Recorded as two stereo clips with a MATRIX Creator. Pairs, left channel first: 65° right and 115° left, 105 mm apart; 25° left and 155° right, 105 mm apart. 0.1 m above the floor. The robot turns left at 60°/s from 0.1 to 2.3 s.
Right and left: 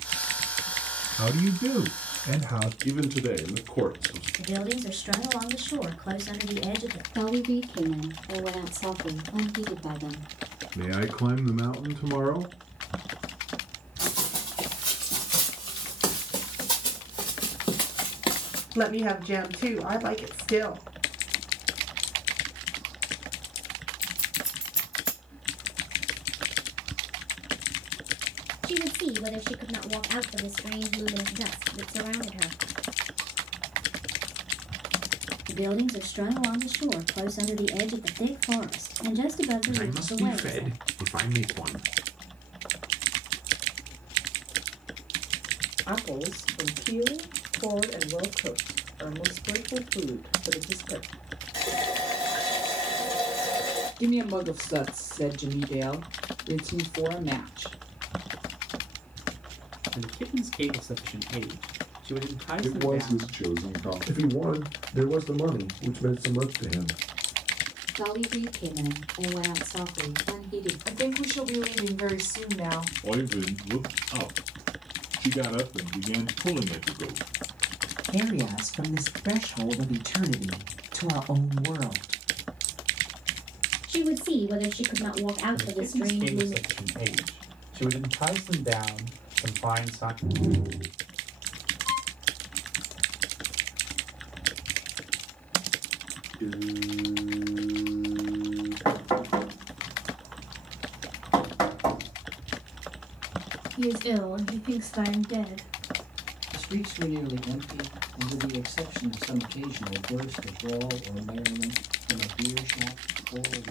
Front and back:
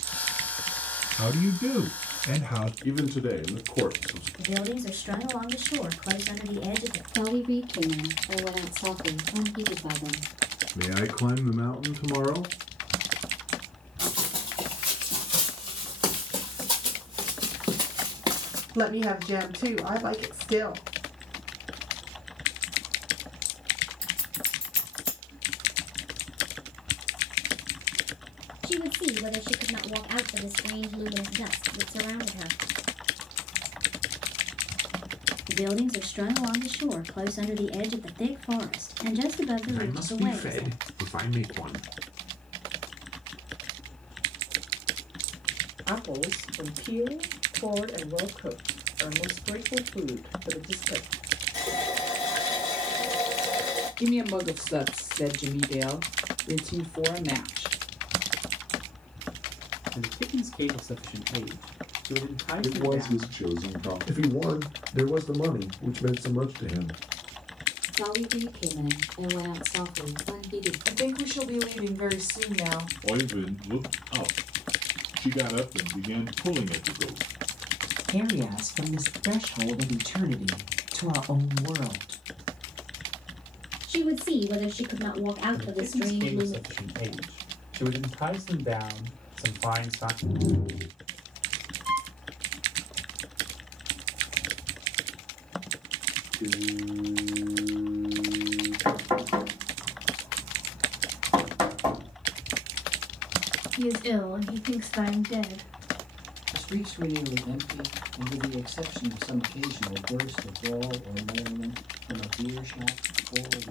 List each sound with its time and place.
1.2 s a man speaking: 175° left, 1.3 m; by 2.7 s 105° left, 1.3 m
2.8 s a man speaking: 10° left, 1.5 m
4.4 s a woman speaking: 175° right, 1.2 m
7.2 s a woman speaking: 125° right, 2.5 m
10.8 s a man speaking: 35° left, 1.2 m
14.0 s running footsteps: 115° right, 3 m; by 18.6 s 100° right, 0.7 m
18.8 s a woman speaking: 135° right, 1.4 m
24.0 s scissors: 110° right, 2 m
28.6 s a woman speaking: 135° right, 2 m
35.5 s a woman speaking: 80° right, 1.3 m
39.7 s a man speaking: 35° left, 1.1 m
45.9 s a woman speaking: 115° right, 2 m
51.5 s a running tap: 105° right, 2.5 m
54.0 s a woman speaking: 80° right, 1.6 m
60.0 s a man speaking: 20° left, 1.2 m
62.6 s a man speaking: 115° right, 1.7 m
64.1 s a man speaking: 75° right, 1.4 m
68.0 s a woman speaking: 110° right, 3.5 m
70.8 s a woman speaking: 120° right, 3.5 m
73.0 s a man speaking: 125° right, 2.5 m
78.1 s a woman speaking: 125° right, 3.5 m
83.9 s a woman speaking: 100° right, 2.5 m
85.5 s a man speaking: 105° right, 3.5 m
90.2 s a whoosh: 45° left, 0.7 m
91.8 s a violin: 130° right, 2.5 m
96.4 s singing: 125° right, 3.5 m
98.8 s knocking: 115° right, 3 m
103.8 s a woman speaking: 55° right, 2 m
106.5 s a man speaking: 115° right, 3.5 m